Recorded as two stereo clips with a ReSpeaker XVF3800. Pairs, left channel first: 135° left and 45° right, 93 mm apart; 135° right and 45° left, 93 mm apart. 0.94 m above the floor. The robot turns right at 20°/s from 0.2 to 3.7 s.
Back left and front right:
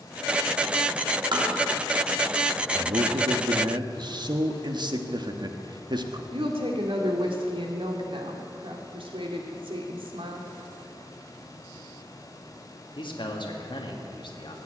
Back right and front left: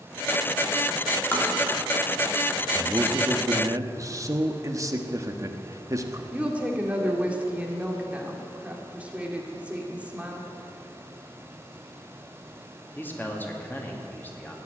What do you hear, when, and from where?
1.3 s tapping: 70° right, 2.5 m; by 1.5 s 65° right, 2.5 m
2.7 s a man speaking: 30° right, 1.2 m; by 6.2 s 10° right, 1.2 m
6.3 s a woman speaking: 30° right, 2.5 m
12.9 s a man speaking: 160° left, 2 m